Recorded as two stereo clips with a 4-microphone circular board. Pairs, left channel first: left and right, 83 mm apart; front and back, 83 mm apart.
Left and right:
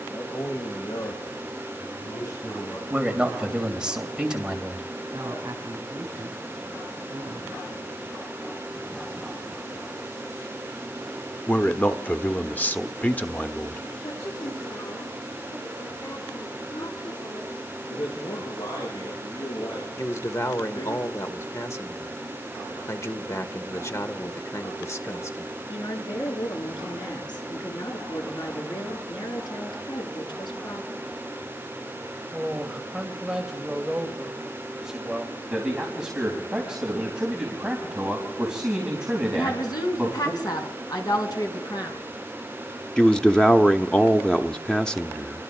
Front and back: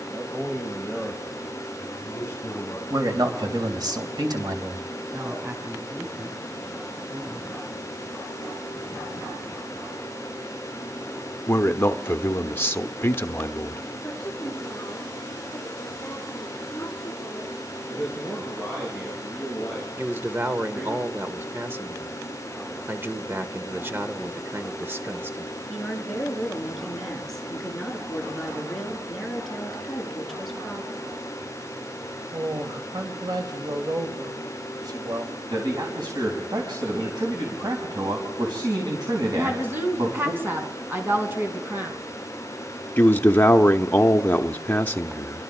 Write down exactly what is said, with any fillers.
Were it not for villainous saltpetre, my lord. Were it not for villainous saltpetre, my lord. He was devouring all that was passing. I drew back into the shadow with a kind of disgust. He earned very little making mess. He could not afford to buy the real fairy-tale fruit which was possible. Oh, I'm glad you rode over. Well, that the atmospheric effects that have been attributed to Krakatoa were seen in Trinidad. They had resumed the pack saddle, idolatry of the crown. He was devouring all that was passing there.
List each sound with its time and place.
0.1 s a man speaking: 130° left, 2.5 m; by 2.8 s 45° left, 3.5 m
2.9 s a man speaking: 165° right, 3 m
5.0 s a man speaking: 130° right, 4.5 m
11.5 s a man speaking: 35° left, 0.9 m
14.0 s a woman speaking: 75° left, 6 m
17.9 s a man speaking: 105° left, 8.5 m
20.0 s a man speaking: 130° left, 1.2 m
25.7 s a woman speaking: 90° left, 6.5 m
32.3 s a man speaking: 170° right, 2.5 m
35.5 s a man speaking: 170° right, 4 m
39.3 s a woman speaking: 120° left, 4 m
43.0 s a man speaking: 20° left, 0.7 m